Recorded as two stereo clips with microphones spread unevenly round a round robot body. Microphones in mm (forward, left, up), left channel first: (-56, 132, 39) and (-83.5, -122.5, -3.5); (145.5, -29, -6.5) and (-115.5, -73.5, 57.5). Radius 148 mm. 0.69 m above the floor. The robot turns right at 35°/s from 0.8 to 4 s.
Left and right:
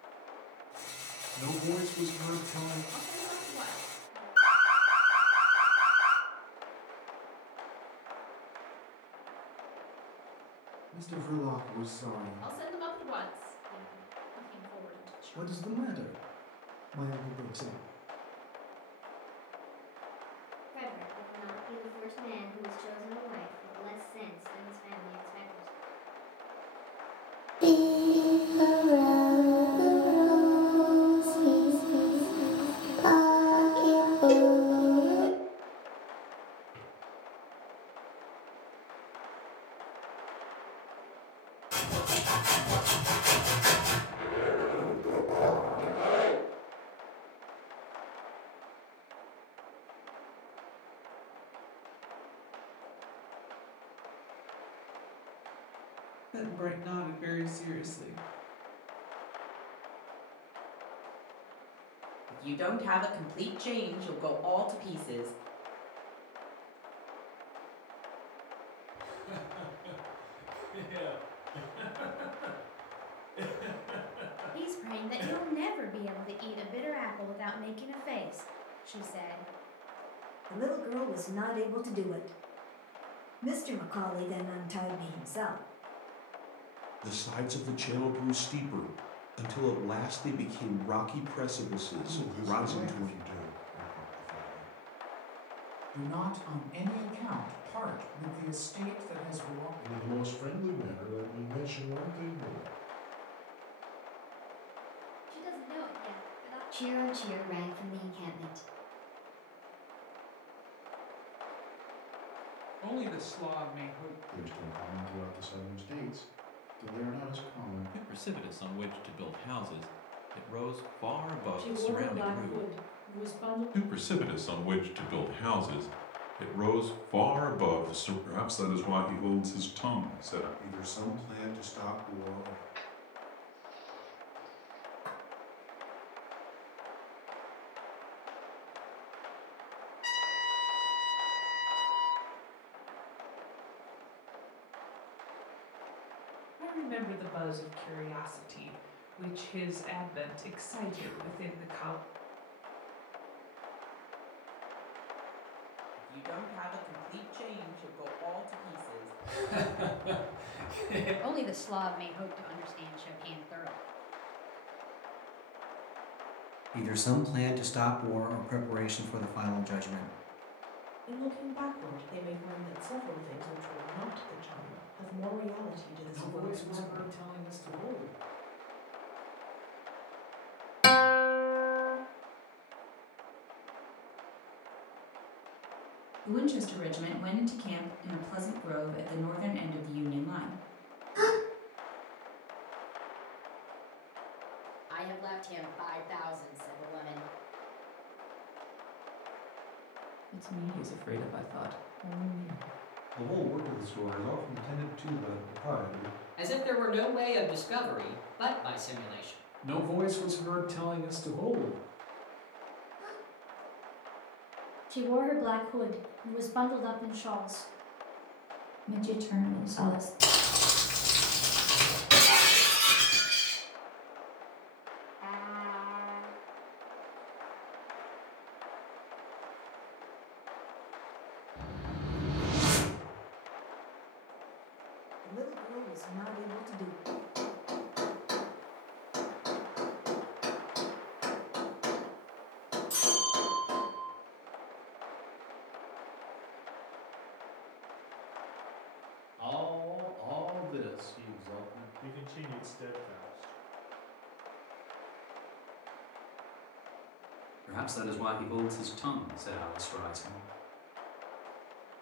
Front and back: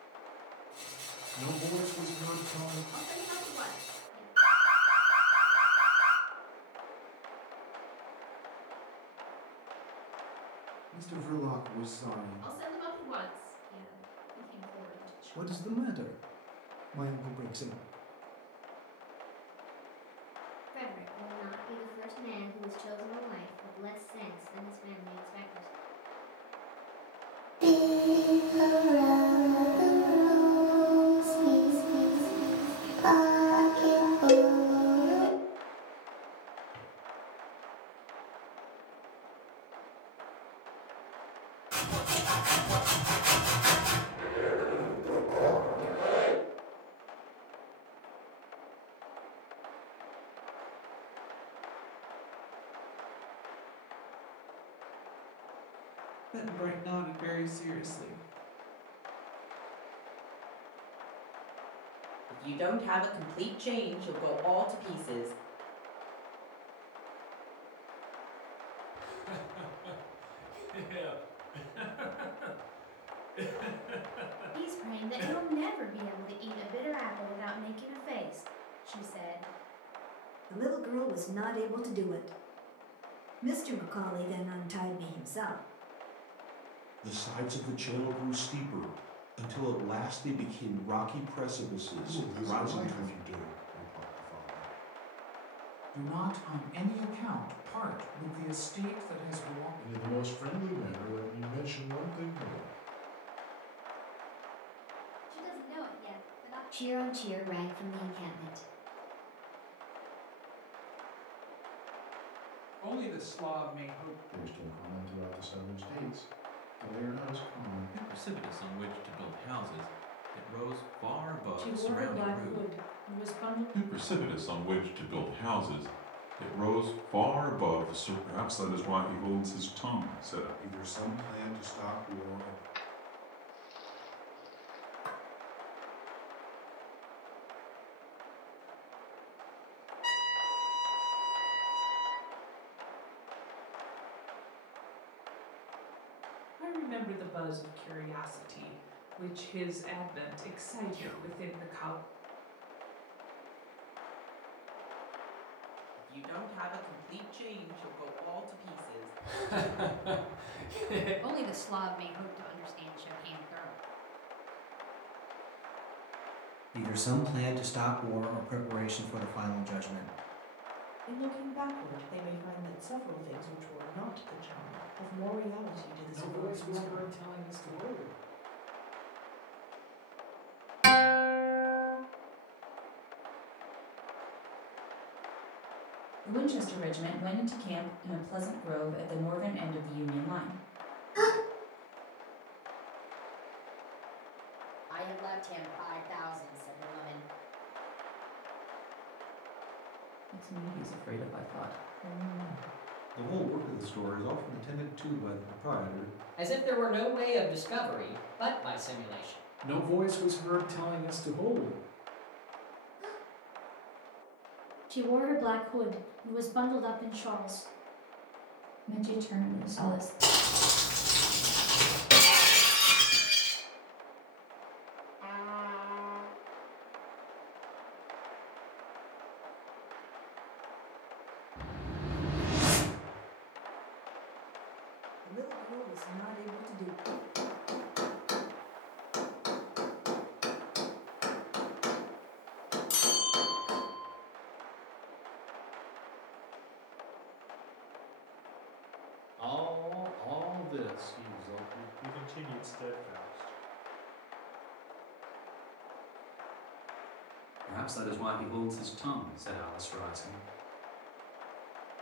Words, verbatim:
No voice was heard calling. Mister Verloc was sorry. I'll send them up at once. Yeah, looking forward to it. What is the matter? My uncle breaks in. Frederick will not be the first man who has chosen a wife with less sense than his family expected. Around the roses, pocket full. Bright nodded very seriously. If you don't have a complete change, you'll go all to pieces. Yeah. He's praying that he'll never be able to eat a bitter apple without making a face, she said. The little girl was not able to do it. Mister Macaulay then untied me himself. The sides of the channel grew steeper, until at last they became rocky precipices Ooh, rising to it. Do not on any account part with the estate that has belonged. In the most friendly manner, let me mention one thing more. She doesn't know it yet, but I'll... Cheer on cheer rang from the encampment. Only the Slav may hope. There's still common throughout the southern states. They are not as common. Too precipitous on which to build houses, it rose far above the surrounding roof. Too precipitous on which to build houses, it rose far above the surface. Perhaps that is why he holds his tongue, said I. Either some plan to stop war. Remember the buzz of curiosity which his advent excited within the cult. If you don't have a complete change, you'll go all to pieces. Only the Slav may hope to understand Chopin thoroughly. Either some plan to stop war or preparation for the final judgment. In looking backward, they may find that several things which were not the genre have more reality to the civil voice was heard telling us to hold. The Winchester Regiment went into camp in a pleasant grove at the northern end of the Union line. I have left him five thousand, said the woman. It's me he's afraid of, I thought. Mm. The whole work of the store is often attended to by the proprietor. As if there were no way of discovery, but by simulation. No voice was heard telling us to hold. She wore her black hood and was bundled up in shawls. Midget turned and saw us. Not able to do. All, all this, he exulted. He continued steadfast. Perhaps that is why he holds his tongue, said Alice, rising.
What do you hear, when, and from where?
1.4 s a man speaking: 75° left, 0.9 m; by 2.8 s 125° left, 0.9 m
2.9 s a woman speaking: 150° right, 1.0 m; by 4.3 s 115° right, 1.0 m
4.4 s an alarm: 120° left, 1.8 m
10.9 s a man speaking: 120° right, 1.7 m
12.4 s a woman speaking: 155° left, 1.5 m
15.3 s a man speaking: 90° right, 0.5 m
20.7 s a woman speaking: 5° left, 0.8 m
27.6 s singing: 160° left, 0.5 m
34.3 s a cowbell: 15° left, 0.6 m
36.7 s a drawer: 45° right, 1.1 m
41.7 s sawing: 140° left, 1.8 m
44.1 s a zipper: 150° left, 1.8 m
56.3 s a woman speaking: 30° left, 0.6 m
62.3 s a woman speaking: 120° left, 1.1 m
69.0 s laughter: 105° right, 1.4 m
74.5 s a woman speaking: 145° left, 0.8 m
80.5 s a woman speaking: 145° right, 0.8 m
87.0 s a man speaking: 120° left, 0.6 m
92.1 s a man speaking: 85° right, 0.9 m
95.9 s a woman speaking: 145° right, 1.3 m
99.8 s a man speaking: 5° right, 1.0 m
105.3 s a woman speaking: 35° left, 0.9 m
106.7 s a woman speaking: 25° left, 0.6 m
112.8 s a woman speaking: 100° left, 1.6 m
114.3 s a man speaking: 140° left, 1.4 m
117.9 s a man speaking: 140° left, 0.6 m
121.6 s a woman speaking: 15° left, 0.7 m
123.7 s a man speaking: 105° left, 0.7 m
128.2 s a man speaking: 105° left, 0.7 m
130.6 s a man speaking: 90° left, 1.0 m
132.7 s keys jangling: straight ahead, 0.5 m
135.1 s footsteps: 30° right, 1.2 m
140.0 s a trumpet: 80° left, 1.6 m
146.6 s a woman speaking: straight behind, 0.9 m
150.9 s whispering: 135° left, 1.4 m
156.0 s a woman speaking: 155° right, 0.9 m
159.2 s laughter: 125° right, 0.9 m
161.2 s a woman speaking: straight behind, 0.5 m
166.7 s a man speaking: 120° left, 0.6 m
171.1 s a woman speaking: 15° left, 1.2 m
176.1 s a man speaking: 80° left, 1.5 m
180.8 s a guitar: 160° left, 0.6 m
186.2 s a woman speaking: 80° left, 1.8 m
191.2 s a gasp: 75° right, 0.9 m
194.9 s a woman speaking: 55° left, 0.7 m
200.3 s a woman speaking: 70° left, 0.5 m
203.2 s a man speaking: 5° right, 0.9 m
206.4 s a man speaking: 75° left, 1.0 m
209.6 s a man speaking: 165° right, 1.0 m
213.0 s a gasp: 175° right, 1.0 m
214.9 s a woman speaking: 145° right, 1.0 m
218.9 s a woman speaking: 120° left, 1.5 m
220.2 s crumpling: 90° left, 1.2 m
222.1 s breaking glass: 50° right, 1.0 m
225.2 s a trumpet: 170° left, 1.6 m
231.6 s a whoosh: 85° right, 0.7 m
235.2 s a woman speaking: 165° left, 0.6 m
237.1 s a thud: 15° right, 0.8 m
242.9 s a bell: 10° right, 0.7 m
249.4 s a man speaking: 125° right, 0.8 m
252.0 s a man speaking: 95° right, 1.3 m
257.7 s a man speaking: 90° left, 1.0 m